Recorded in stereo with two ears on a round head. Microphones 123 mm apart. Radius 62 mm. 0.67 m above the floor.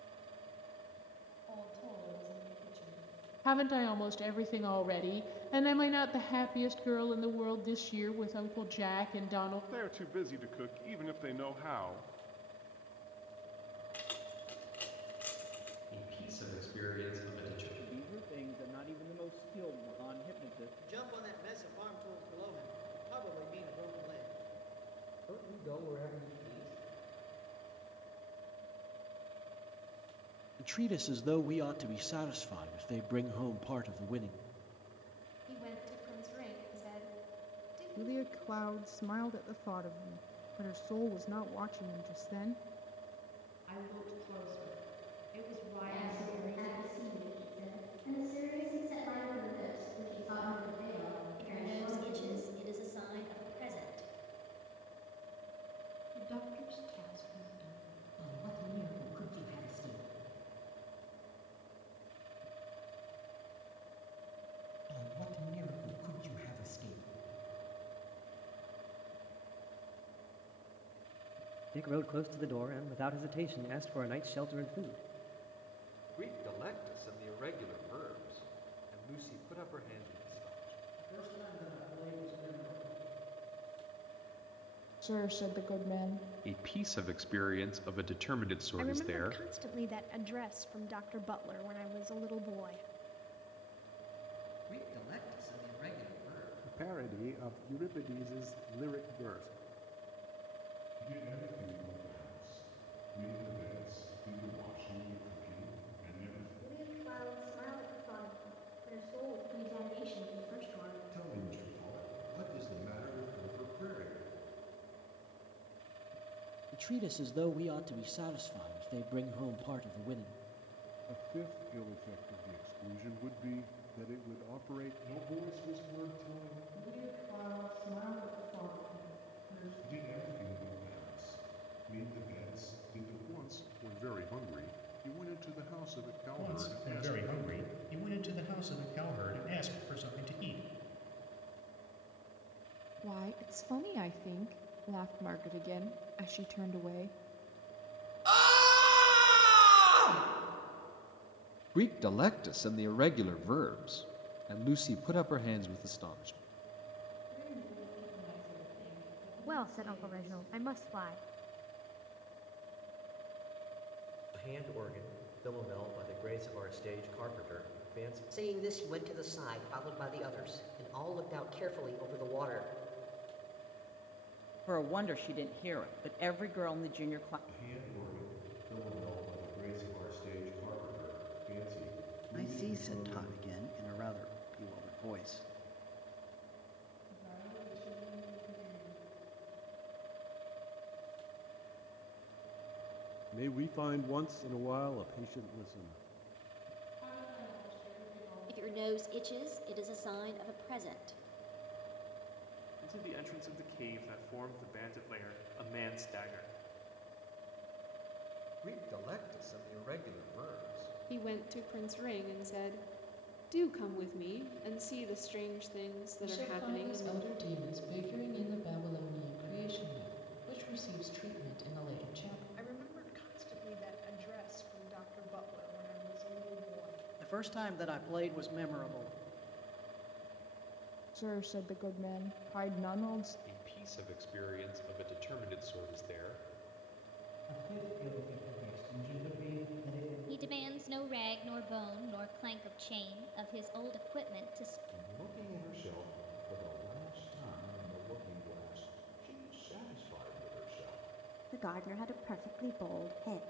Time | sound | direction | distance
1.5 | a woman speaking | 30° right (ahead or behind) | 4 m
3.5 | a woman speaking | 25° left (ahead or behind) | 0.9 m
9.7 | a man speaking | 10° right (ahead or behind) | 1.0 m
13.9 | keys jangling | 15° left (ahead or behind) | 1.3 m
15.9 | a man speaking | 45° left (ahead or behind) | 9 m
17.8 | a man speaking | 15° left (ahead or behind) | 1.1 m
20.8 | a man speaking | 60° right (ahead or behind) | 2.5 m
25.3 | a man speaking | 30° left (ahead or behind) | 2.5 m
30.6 | a man speaking | 5° right (ahead or behind) | 0.7 m
35.5 | a woman speaking | 5° right (ahead or behind) | 3.5 m
38.0 | a woman speaking | 25° left (ahead or behind) | 0.5 m
43.7 | a woman speaking | 55° right (ahead or behind) | 6 m
45.8 | a woman speaking | 80° left | 8 m
51.4 | a woman speaking | 50° right (ahead or behind) | 4.5 m
56.1 | a woman speaking | 10° left (ahead or behind) | 6.5 m
58.2 | a man speaking | 30° left (ahead or behind) | 7 m
64.9 | a man speaking | 65° left (ahead or behind) | 4 m
71.7 | a man speaking | 15° right (ahead or behind) | 0.7 m
76.2 | a man speaking | 15° left (ahead or behind) | 2.5 m
81.0 | a man speaking | 55° left (ahead or behind) | 9 m
85.0 | a woman speaking | 30° left (ahead or behind) | 1.0 m
86.5 | a man speaking | 5° right (ahead or behind) | 0.8 m
88.8 | a woman speaking | 10° right (ahead or behind) | 0.6 m
94.7 | a man speaking | 80° left | 4 m
96.6 | a man speaking | 15° right (ahead or behind) | 1.0 m
101.0 | a man speaking | 15° right (ahead or behind) | 6.5 m
106.6 | a woman speaking | 15° left (ahead or behind) | 3 m
109.5 | a woman speaking | 5° left (ahead or behind) | 7 m
111.1 | a man speaking | 80° right | 7 m
116.7 | a man speaking | 35° right (ahead or behind) | 0.8 m
121.1 | a man speaking | 20° right (ahead or behind) | 0.8 m
125.0 | a man speaking | 60° right (ahead or behind) | 2.0 m
126.8 | a woman speaking | 35° left (ahead or behind) | 5.5 m
129.8 | a man speaking | 80° left | 7 m
133.3 | a man speaking | 25° left (ahead or behind) | 1.3 m
136.4 | a man speaking | 60° left (ahead or behind) | 3 m
143.0 | a woman speaking | 20° right (ahead or behind) | 0.7 m
148.2 | a scream | 30° right (ahead or behind) | 2.5 m
151.8 | a man speaking | 30° left (ahead or behind) | 0.5 m
157.3 | a woman speaking | 50° left (ahead or behind) | 9 m
159.5 | a woman speaking | 20° right (ahead or behind) | 0.5 m
164.3 | a man speaking | centre (ahead or behind) | 2.5 m
168.3 | a man speaking | 5° right (ahead or behind) | 3 m
174.7 | a woman speaking | 15° left (ahead or behind) | 0.6 m
177.5 | a man speaking | 60° left (ahead or behind) | 7 m
182.3 | a man speaking | 10° left (ahead or behind) | 1.0 m
187.1 | a woman speaking | 35° right (ahead or behind) | 4 m
193.3 | a man speaking | 25° left (ahead or behind) | 0.5 m
197.0 | a woman speaking | 35° left (ahead or behind) | 7.5 m
198.5 | a woman speaking | 35° right (ahead or behind) | 1.4 m
202.8 | a man speaking | 25° left (ahead or behind) | 1.9 m
208.6 | a man speaking | 25° right (ahead or behind) | 2.5 m
211.1 | a woman speaking | 45° left (ahead or behind) | 1.2 m
216.2 | a woman speaking | 40° left (ahead or behind) | 3.5 m
222.6 | a woman speaking | 5° left (ahead or behind) | 3 m
227.2 | a man speaking | 5° right (ahead or behind) | 1.4 m
231.2 | a woman speaking | 25° left (ahead or behind) | 0.7 m
233.5 | a man speaking | 50° left (ahead or behind) | 1.9 m
237.5 | a man speaking | 55° left (ahead or behind) | 4 m
240.3 | a woman speaking | 40° right (ahead or behind) | 0.9 m
244.9 | a man speaking | 40° right (ahead or behind) | 2 m
251.5 | a woman speaking | 20° left (ahead or behind) | 0.9 m